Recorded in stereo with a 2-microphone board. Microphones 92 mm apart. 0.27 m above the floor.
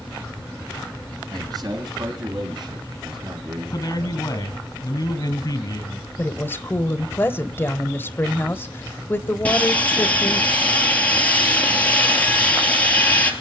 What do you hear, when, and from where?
1.3 s a man speaking: 50° right (ahead or behind), 2 m; by 4.4 s 60° right (ahead or behind), 4 m
3.7 s a man speaking: 45° left (ahead or behind), 1.9 m
6.2 s a woman speaking: 25° left (ahead or behind), 0.9 m
9.4 s sawing: 15° left (ahead or behind), 2.5 m